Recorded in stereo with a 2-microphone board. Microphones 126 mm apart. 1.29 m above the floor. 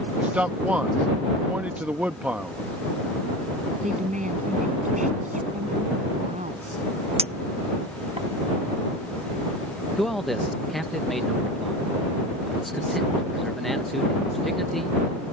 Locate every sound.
0.2 s a man speaking: 10° right (ahead or behind)
3.8 s a woman speaking: 85° right
7.2 s a clink: 55° right (ahead or behind)
10.0 s a man speaking: centre (ahead or behind)